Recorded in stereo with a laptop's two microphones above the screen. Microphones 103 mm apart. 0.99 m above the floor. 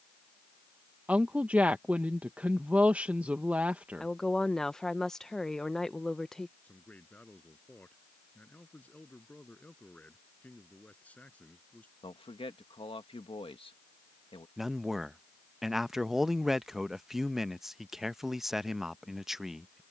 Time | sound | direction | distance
1.1 | a woman speaking | 15° right (ahead or behind) | ?
4.0 | a woman speaking | 5° left (ahead or behind) | ?
6.6 | a man speaking | 15° left (ahead or behind) | ?
12.0 | a man speaking | 60° left (ahead or behind) | ?
14.6 | a man speaking | 5° right (ahead or behind) | ?